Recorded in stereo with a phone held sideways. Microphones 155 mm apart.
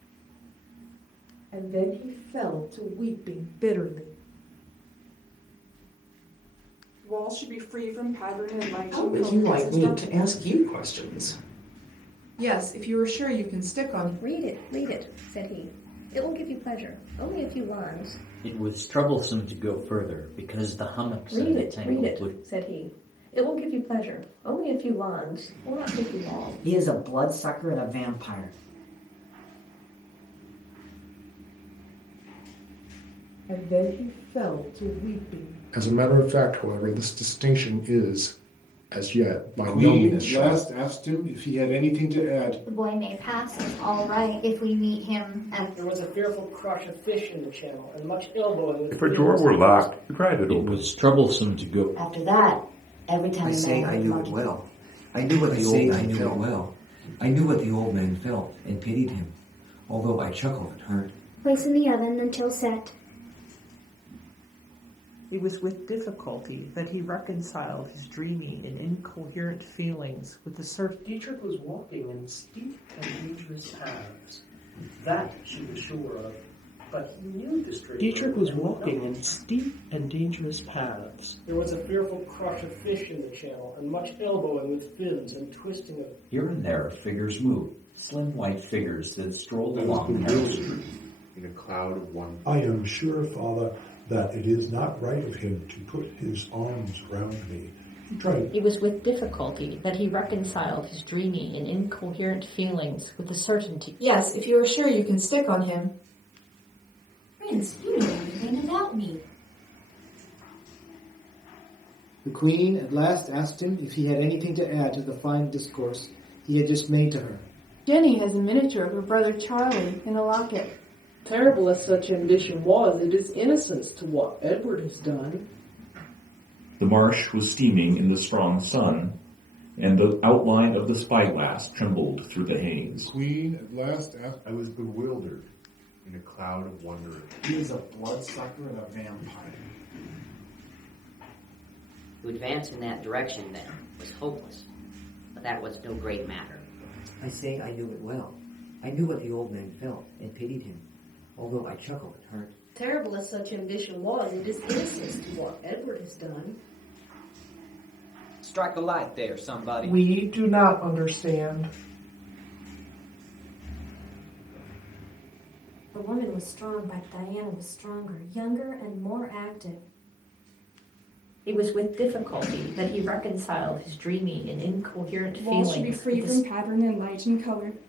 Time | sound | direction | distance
1.5 | a woman speaking | 70° right (ahead or behind) | 1.3 m
7.0 | a woman speaking | 20° right (ahead or behind) | 1.3 m
8.9 | a woman speaking | 85° left | 1.2 m
12.4 | a woman speaking | 75° right (ahead or behind) | 1.0 m
14.2 | a woman speaking | 70° left (ahead or behind) | 0.7 m
18.4 | a man speaking | 5° left (ahead or behind) | 0.8 m
21.3 | a woman speaking | 25° left (ahead or behind) | 1.6 m
26.6 | a man speaking | 75° left (ahead or behind) | 2 m
33.5 | a woman speaking | 55° left (ahead or behind) | 0.6 m
35.7 | a man speaking | 65° right (ahead or behind) | 0.7 m
39.6 | a man speaking | 40° left (ahead or behind) | 1.6 m
42.7 | a woman speaking | 25° left (ahead or behind) | 1.4 m
45.8 | a man speaking | 80° left | 1.8 m
48.9 | a man speaking | 10° left (ahead or behind) | 0.6 m
50.5 | a man speaking | 45° right (ahead or behind) | 0.5 m
52.0 | a woman speaking | 45° left (ahead or behind) | 1.9 m
53.4 | a man speaking | 20° right (ahead or behind) | 1.0 m
55.5 | a man speaking | 40° right (ahead or behind) | 1.4 m
61.4 | a woman speaking | 55° left (ahead or behind) | 1.5 m
65.3 | a woman speaking | 20° left (ahead or behind) | 0.5 m
71.0 | a woman speaking | 35° left (ahead or behind) | 2.0 m
78.0 | a woman speaking | 45° left (ahead or behind) | 0.6 m
81.5 | a man speaking | 70° left (ahead or behind) | 2 m
86.3 | a man speaking | 40° left (ahead or behind) | 1.5 m
89.8 | a man speaking | 70° left (ahead or behind) | 1.7 m
92.5 | a man speaking | 55° right (ahead or behind) | 1.2 m
98.5 | a woman speaking | 30° left (ahead or behind) | 0.6 m
104.0 | a woman speaking | 35° left (ahead or behind) | 1.0 m
107.4 | a woman speaking | 70° left (ahead or behind) | 2 m
112.2 | a man speaking | 25° left (ahead or behind) | 0.9 m
117.9 | a woman speaking | 30° left (ahead or behind) | 0.8 m
121.2 | a woman speaking | 30° right (ahead or behind) | 0.8 m
126.8 | a man speaking | 60° right (ahead or behind) | 0.9 m
132.9 | a man speaking | 75° right (ahead or behind) | 0.6 m
134.4 | a man speaking | 55° right (ahead or behind) | 1.2 m
137.4 | a man speaking | 60° left (ahead or behind) | 1.6 m
142.2 | a man speaking | 5° left (ahead or behind) | 1.0 m
147.2 | a man speaking | 60° left (ahead or behind) | 1.3 m
152.8 | a woman speaking | 60° left (ahead or behind) | 1.7 m
158.4 | a man speaking | 5° left (ahead or behind) | 0.8 m
159.8 | a woman speaking | 20° right (ahead or behind) | 1.5 m
165.9 | a woman speaking | 25° left (ahead or behind) | 2.0 m
171.5 | a woman speaking | 15° right (ahead or behind) | 1.2 m
175.4 | a woman speaking | 65° right (ahead or behind) | 0.8 m